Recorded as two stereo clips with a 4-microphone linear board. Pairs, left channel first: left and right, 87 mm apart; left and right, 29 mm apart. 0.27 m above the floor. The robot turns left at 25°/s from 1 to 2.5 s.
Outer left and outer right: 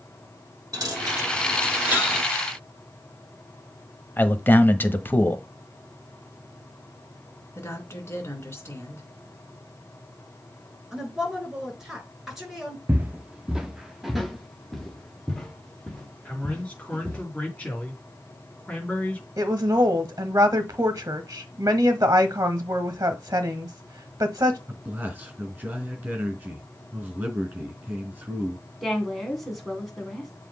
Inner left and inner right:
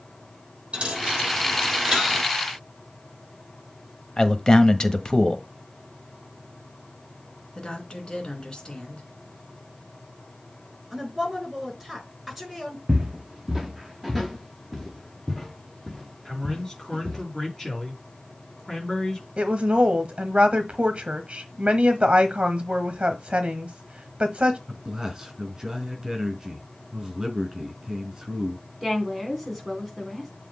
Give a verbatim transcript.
I looked down into the pool. The doctor did understand. An abominable attack. Atelier. Amaranth's currant or grape jelly. Cranberries. It was an old and rather poor church. Many of the icons were without settings, but such a blast of giant energy, whose liberty came through. Danglars as well as the rest.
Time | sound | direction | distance
0.7 | a dropped coin | 40° right (ahead or behind) | 4.5 m
4.2 | a man speaking | 20° left (ahead or behind) | 1.1 m
7.5 | a woman speaking | 30° left (ahead or behind) | 3 m
10.9 | a woman speaking | 5° right (ahead or behind) | 4.5 m
12.9 | footsteps | 20° right (ahead or behind) | 0.7 m
16.2 | a man speaking | 15° left (ahead or behind) | 5 m
19.4 | a woman speaking | 35° right (ahead or behind) | 1.1 m
24.7 | a man speaking | 20° right (ahead or behind) | 3.5 m
28.8 | a woman speaking | centre (ahead or behind) | 3 m